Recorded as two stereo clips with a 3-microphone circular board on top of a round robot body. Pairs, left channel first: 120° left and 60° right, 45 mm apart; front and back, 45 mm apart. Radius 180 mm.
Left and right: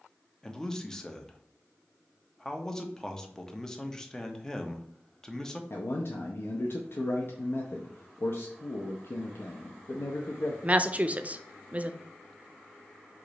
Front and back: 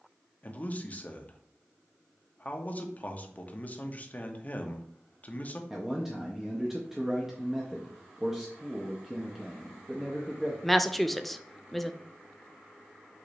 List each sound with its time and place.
0.4 s a man speaking: 45° left, 0.8 m
5.7 s a man speaking: 100° left, 0.8 m
10.6 s a woman speaking: 85° right, 0.6 m